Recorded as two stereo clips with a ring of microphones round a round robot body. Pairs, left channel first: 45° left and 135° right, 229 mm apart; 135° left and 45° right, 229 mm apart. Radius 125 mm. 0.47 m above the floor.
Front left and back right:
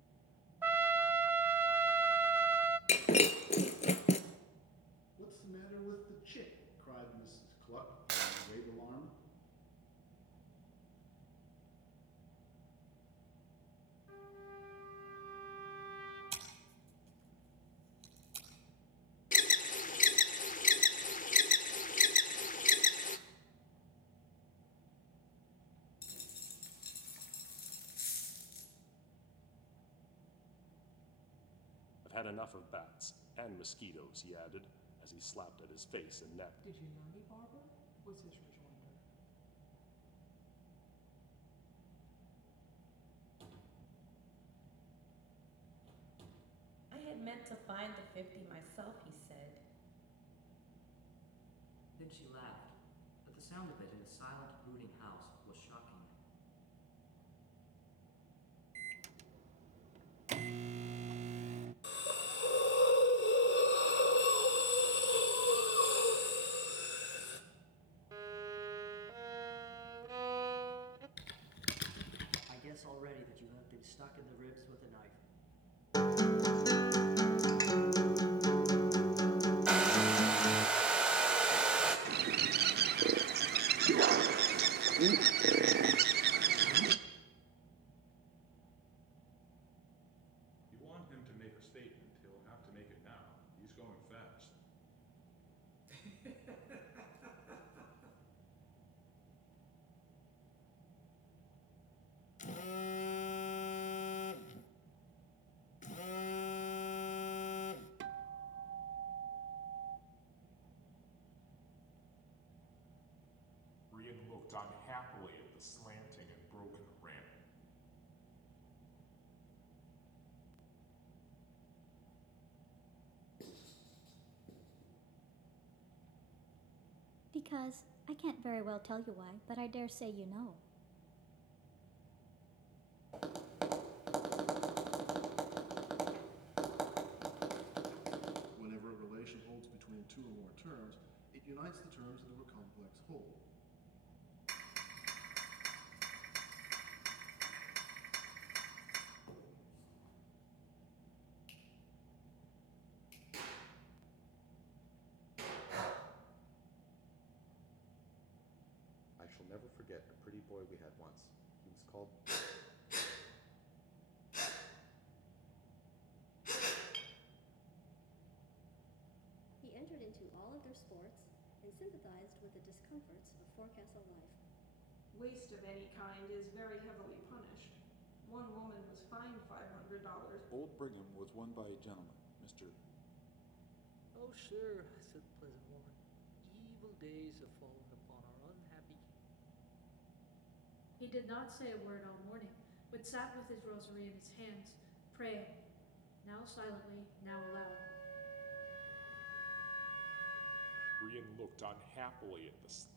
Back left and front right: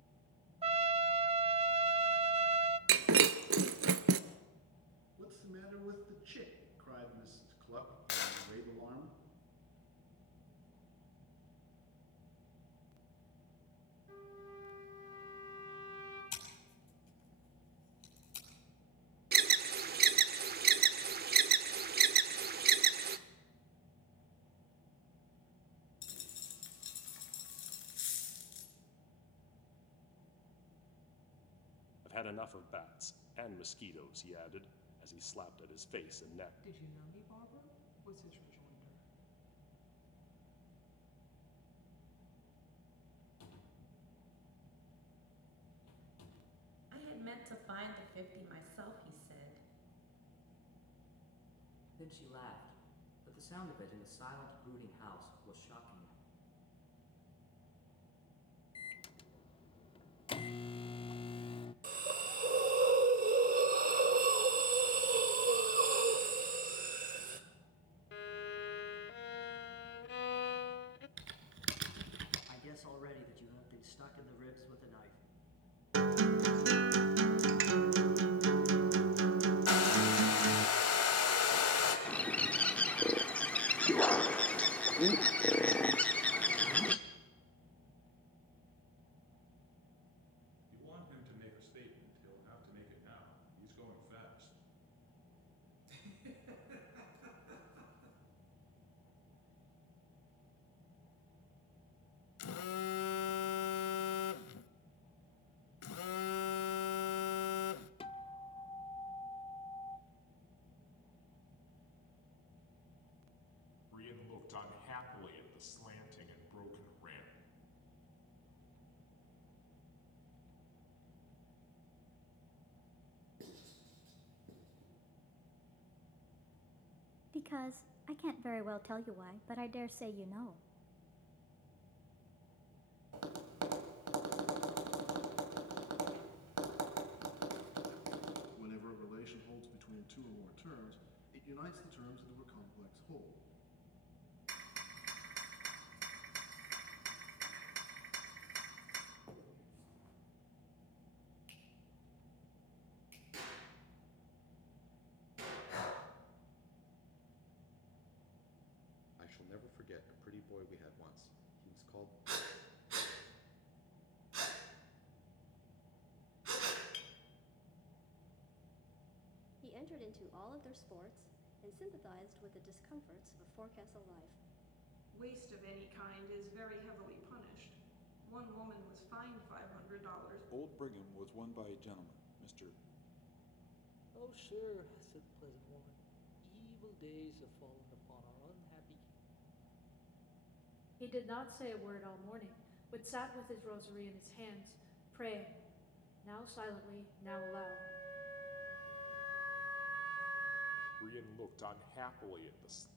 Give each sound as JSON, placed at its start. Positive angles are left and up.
{"t": 0.6, "sound": "a trumpet", "azimuth_deg": -65, "distance_m": 0.8}
{"t": 2.9, "sound": "breaking glass", "azimuth_deg": -15, "distance_m": 0.8}
{"t": 5.2, "sound": "a man speaking", "azimuth_deg": -15, "distance_m": 6.0}
{"t": 8.1, "sound": "a gunshot", "azimuth_deg": 180, "distance_m": 1.3}
{"t": 14.1, "sound": "a trumpet", "azimuth_deg": 15, "distance_m": 9.0}
{"t": 16.3, "sound": "scissors", "azimuth_deg": 160, "distance_m": 6.0}
{"t": 19.3, "sound": "an alarm", "azimuth_deg": -5, "distance_m": 1.0}
{"t": 26.0, "sound": "a dropped coin", "azimuth_deg": 95, "distance_m": 3.5}
{"t": 32.0, "sound": "a man speaking", "azimuth_deg": 95, "distance_m": 1.0}
{"t": 36.6, "sound": "a woman speaking", "azimuth_deg": 115, "distance_m": 4.5}
{"t": 43.4, "sound": "a cupboard door", "azimuth_deg": 160, "distance_m": 5.0}
{"t": 46.9, "sound": "a woman speaking", "azimuth_deg": -75, "distance_m": 3.0}
{"t": 52.0, "sound": "a man speaking", "azimuth_deg": 60, "distance_m": 6.5}
{"t": 58.8, "sound": "a microwave", "azimuth_deg": -175, "distance_m": 0.6}
{"t": 61.8, "sound": "a hiss", "azimuth_deg": 5, "distance_m": 1.8}
{"t": 68.1, "sound": "a violin", "azimuth_deg": 155, "distance_m": 0.6}
{"t": 71.2, "sound": "typing on a keyboard", "azimuth_deg": -5, "distance_m": 1.6}
{"t": 72.5, "sound": "a man speaking", "azimuth_deg": 165, "distance_m": 3.5}
{"t": 75.9, "sound": "a guitar", "azimuth_deg": -25, "distance_m": 0.8}
{"t": 79.7, "sound": "a hair dryer", "azimuth_deg": 140, "distance_m": 3.0}
{"t": 82.0, "sound": "a bird", "azimuth_deg": -145, "distance_m": 1.1}
{"t": 90.7, "sound": "a man speaking", "azimuth_deg": -40, "distance_m": 7.0}
{"t": 95.9, "sound": "a giggle", "azimuth_deg": -55, "distance_m": 9.0}
{"t": 102.4, "sound": "a phone buzzing", "azimuth_deg": 105, "distance_m": 0.6}
{"t": 108.0, "sound": "a guitar", "azimuth_deg": -165, "distance_m": 1.0}
{"t": 113.9, "sound": "a man speaking", "azimuth_deg": 125, "distance_m": 5.0}
{"t": 123.4, "sound": "writing", "azimuth_deg": -10, "distance_m": 7.5}
{"t": 127.3, "sound": "a woman speaking", "azimuth_deg": -115, "distance_m": 0.8}
{"t": 133.1, "sound": "tapping", "azimuth_deg": -50, "distance_m": 2.5}
{"t": 138.6, "sound": "a man speaking", "azimuth_deg": 175, "distance_m": 5.0}
{"t": 144.5, "sound": "a rattle", "azimuth_deg": -90, "distance_m": 1.7}
{"t": 149.3, "sound": "a finger snap", "azimuth_deg": 35, "distance_m": 4.5}
{"t": 153.3, "sound": "a gunshot", "azimuth_deg": -85, "distance_m": 8.5}
{"t": 155.7, "sound": "breathing", "azimuth_deg": 175, "distance_m": 4.0}
{"t": 159.2, "sound": "a man speaking", "azimuth_deg": 120, "distance_m": 1.3}
{"t": 162.3, "sound": "breathing", "azimuth_deg": -10, "distance_m": 3.5}
{"t": 166.9, "sound": "a clink", "azimuth_deg": 130, "distance_m": 1.1}
{"t": 169.6, "sound": "a woman speaking", "azimuth_deg": 40, "distance_m": 1.6}
{"t": 175.1, "sound": "a woman speaking", "azimuth_deg": -25, "distance_m": 6.5}
{"t": 180.5, "sound": "a man speaking", "azimuth_deg": 95, "distance_m": 1.4}
{"t": 184.1, "sound": "a man speaking", "azimuth_deg": -165, "distance_m": 1.4}
{"t": 191.0, "sound": "a woman speaking", "azimuth_deg": 55, "distance_m": 2.0}
{"t": 197.3, "sound": "a flute", "azimuth_deg": 50, "distance_m": 8.0}
{"t": 201.0, "sound": "a man speaking", "azimuth_deg": -165, "distance_m": 1.2}